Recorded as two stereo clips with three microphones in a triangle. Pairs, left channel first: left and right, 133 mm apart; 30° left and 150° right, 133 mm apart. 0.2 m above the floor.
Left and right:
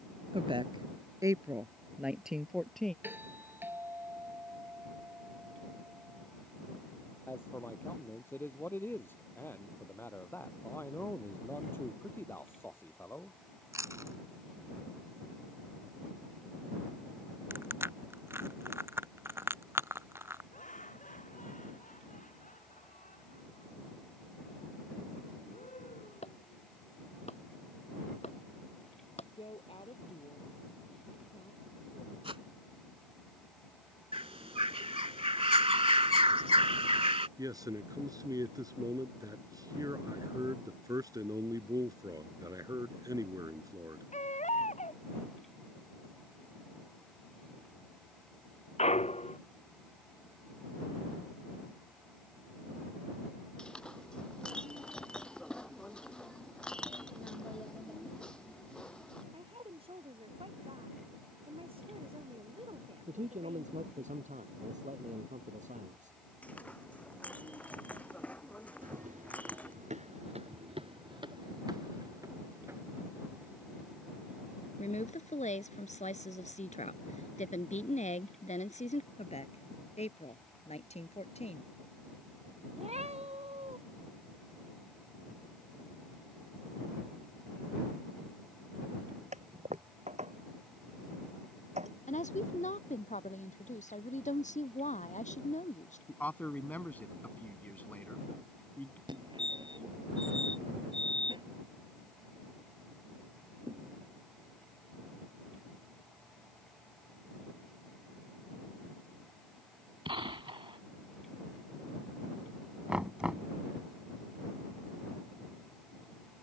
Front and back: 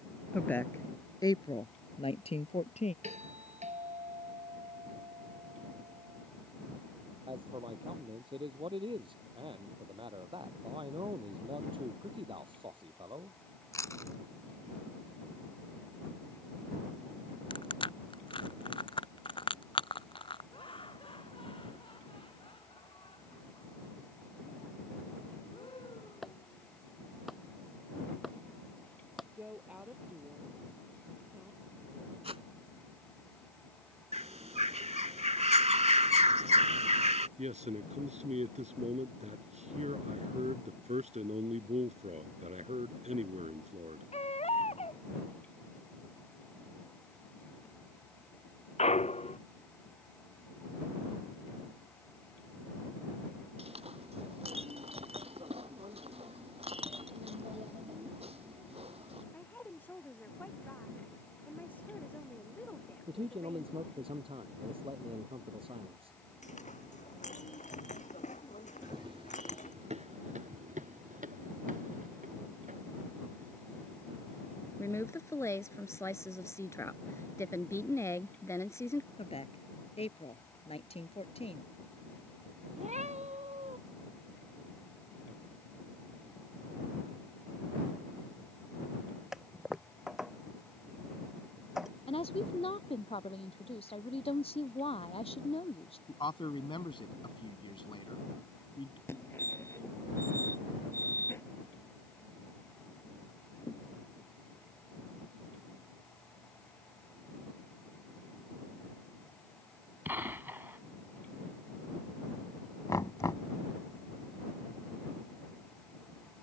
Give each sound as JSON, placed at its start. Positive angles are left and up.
{"t": 0.3, "sound": "a woman speaking", "azimuth_deg": -50}
{"t": 3.0, "sound": "a doorbell", "azimuth_deg": -165}
{"t": 7.3, "sound": "a man speaking", "azimuth_deg": 165}
{"t": 13.7, "sound": "chewing", "azimuth_deg": -30}
{"t": 17.5, "sound": "crushing", "azimuth_deg": -20}
{"t": 20.5, "sound": "laughter", "azimuth_deg": 75}
{"t": 26.2, "sound": "chopping", "azimuth_deg": 120}
{"t": 29.4, "sound": "a woman speaking", "azimuth_deg": 130}
{"t": 32.2, "sound": "a whoosh", "azimuth_deg": -125}
{"t": 34.1, "sound": "a bird", "azimuth_deg": -125}
{"t": 37.4, "sound": "a man speaking", "azimuth_deg": -150}
{"t": 44.1, "sound": "a baby crying", "azimuth_deg": 65}
{"t": 48.8, "sound": "a clunk", "azimuth_deg": 60}
{"t": 53.6, "sound": "a clink", "azimuth_deg": 175}
{"t": 59.3, "sound": "a woman speaking", "azimuth_deg": -45}
{"t": 63.1, "sound": "a man speaking", "azimuth_deg": -105}
{"t": 66.4, "sound": "a clink", "azimuth_deg": 10}
{"t": 68.8, "sound": "running footsteps", "azimuth_deg": -95}
{"t": 74.8, "sound": "a woman speaking", "azimuth_deg": 95}
{"t": 79.2, "sound": "a woman speaking", "azimuth_deg": 65}
{"t": 82.8, "sound": "a cat meowing", "azimuth_deg": -125}
{"t": 89.3, "sound": "a toilet flushing", "azimuth_deg": -65}
{"t": 92.1, "sound": "a woman speaking", "azimuth_deg": 70}
{"t": 96.1, "sound": "a man speaking", "azimuth_deg": 20}
{"t": 99.1, "sound": "a fire alarm", "azimuth_deg": -40}
{"t": 103.7, "sound": "a thud", "azimuth_deg": -25}
{"t": 110.0, "sound": "a gunshot", "azimuth_deg": -85}
{"t": 112.9, "sound": "knocking", "azimuth_deg": -15}